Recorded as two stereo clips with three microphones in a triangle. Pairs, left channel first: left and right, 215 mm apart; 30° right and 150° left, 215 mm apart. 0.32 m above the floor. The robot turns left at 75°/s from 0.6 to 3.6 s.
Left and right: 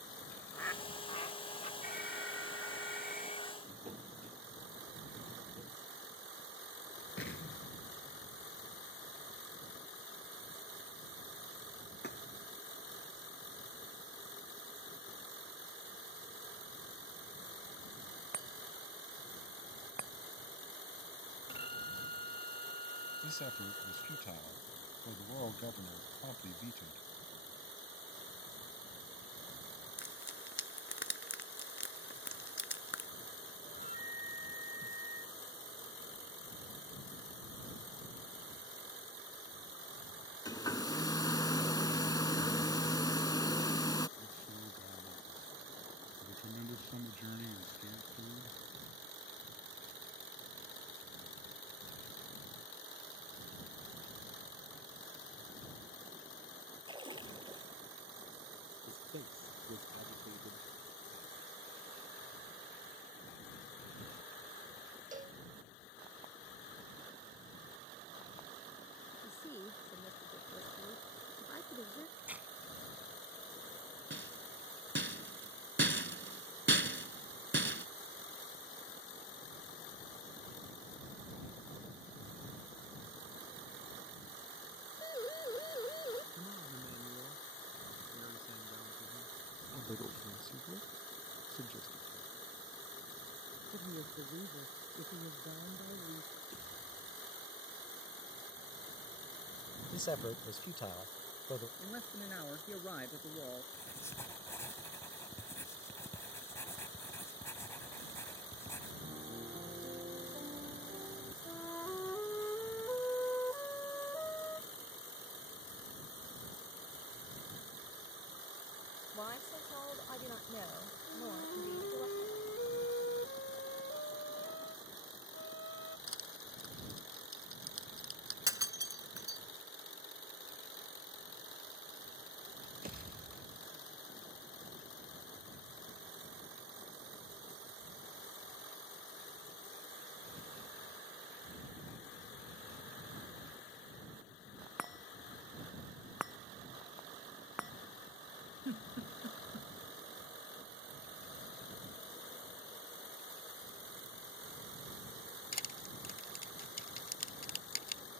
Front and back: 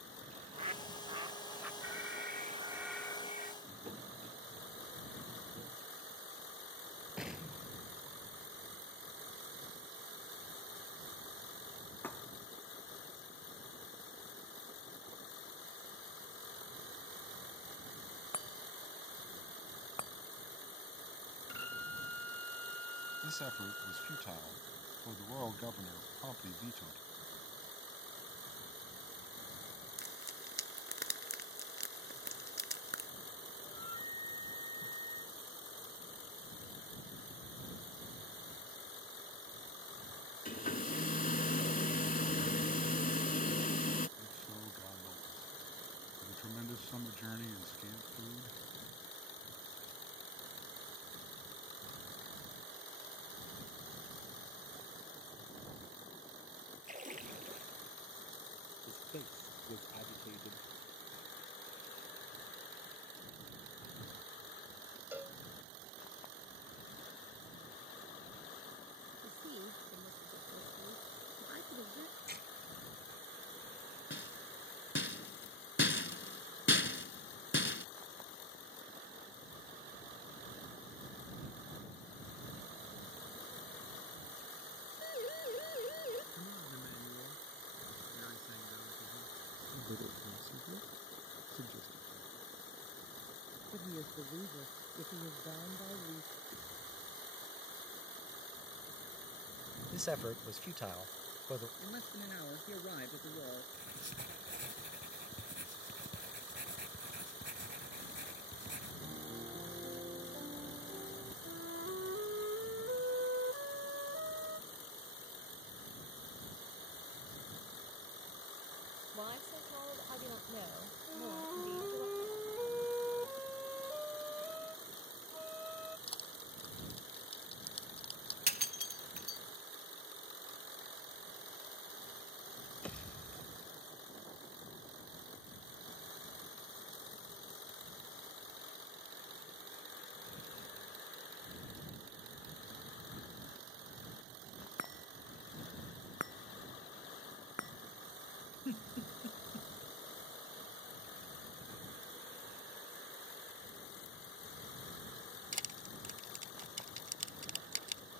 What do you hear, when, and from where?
0.3 s a bird: 160° left; by 1.7 s 75° left
1.8 s an alarm: 145° left; by 3.5 s 15° left
3.6 s a drawer: 150° right
7.2 s an explosion: 65° left
12.0 s a thud: 50° left
18.3 s a chime: 85° right
21.5 s a violin: 155° left
23.2 s a man speaking: 60° left
30.0 s frying: 115° left
33.6 s a flute: 35° left
40.5 s a hair dryer: 15° left
44.2 s a man speaking: 120° right
56.9 s a splash: 160° right
58.9 s a man speaking: 75° right
65.1 s a cowbell: 130° right
69.2 s a woman speaking: 165° left
72.2 s tearing paper: 170° right
74.1 s a rattle: 60° right
85.0 s a siren: 15° left; by 86.2 s 20° left
86.3 s a man speaking: 25° right
89.7 s a man speaking: 175° left
93.7 s a woman speaking: 125° right
96.5 s a pop: 145° left
99.9 s a man speaking: 65° left
101.8 s a man speaking: 10° left
103.7 s writing: 165° left
109.0 s a piano: 150° right
111.5 s a flute: 170° left
119.1 s a woman speaking: 145° left
121.1 s a flute: 65° left
126.1 s crushing: 95° right
128.5 s breaking glass: 160° right
132.8 s a pop: 110° right
144.8 s a chime: straight behind
148.7 s a giggle: 80° right
155.5 s crushing: 115° left